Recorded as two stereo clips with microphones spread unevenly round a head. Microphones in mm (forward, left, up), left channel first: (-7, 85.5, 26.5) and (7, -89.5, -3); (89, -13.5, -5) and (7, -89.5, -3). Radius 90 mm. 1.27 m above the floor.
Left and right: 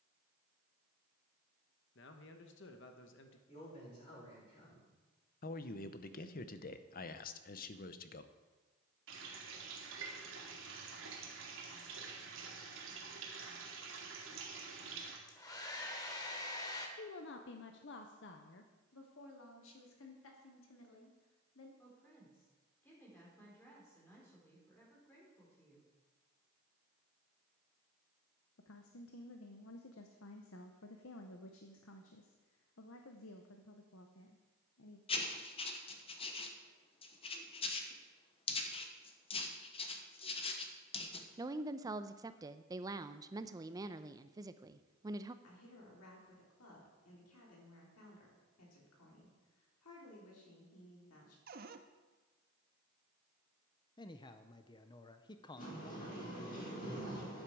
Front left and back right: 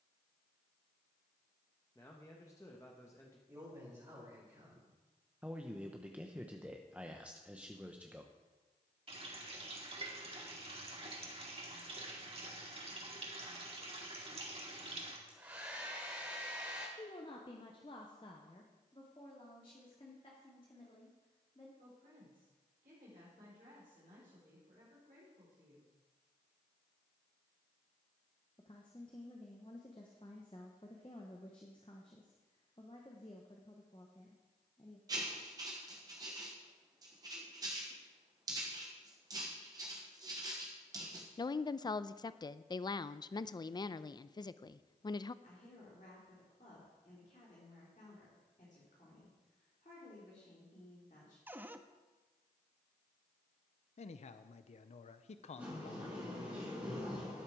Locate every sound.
1.9 s a man speaking: 120° left, 1.1 m
3.5 s a man speaking: 150° left, 6 m
5.4 s a man speaking: 140° left, 0.7 m
9.1 s a running tap: 105° right, 2 m
15.3 s a hair dryer: 150° left, 1.3 m
17.0 s a woman speaking: 90° left, 0.8 m
18.9 s a woman speaking: 110° left, 2.5 m
21.8 s a woman speaking: 170° left, 4 m
28.6 s a woman speaking: 110° left, 0.9 m
35.1 s writing: 155° left, 1.1 m
41.4 s a woman speaking: 10° right, 0.5 m
45.4 s a woman speaking: 95° left, 3.5 m
51.5 s a cupboard door: 75° right, 0.7 m
54.0 s a man speaking: 25° left, 0.6 m
55.6 s a sliding door: 145° left, 3.5 m